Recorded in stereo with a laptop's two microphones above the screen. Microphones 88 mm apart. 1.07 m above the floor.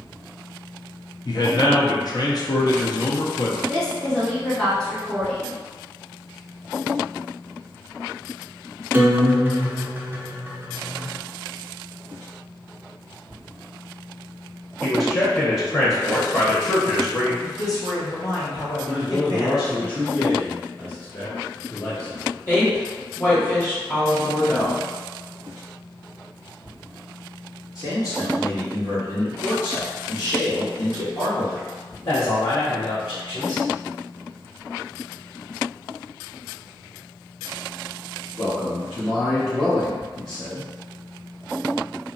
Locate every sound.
1.2 s a man speaking: 50° left (ahead or behind), 0.6 m
3.7 s a woman speaking: 5° left (ahead or behind), 0.6 m
8.9 s a guitar: 25° right (ahead or behind), 0.5 m
14.8 s a man speaking: 20° left (ahead or behind), 0.8 m
17.4 s a man speaking: 45° left (ahead or behind), 0.8 m
18.9 s a man speaking: 25° left (ahead or behind), 0.6 m
22.5 s a woman speaking: 25° left (ahead or behind), 1.6 m
27.8 s a man speaking: 45° left (ahead or behind), 1.6 m
32.0 s a man speaking: 55° left (ahead or behind), 1.1 m
38.4 s a man speaking: 50° left (ahead or behind), 1.0 m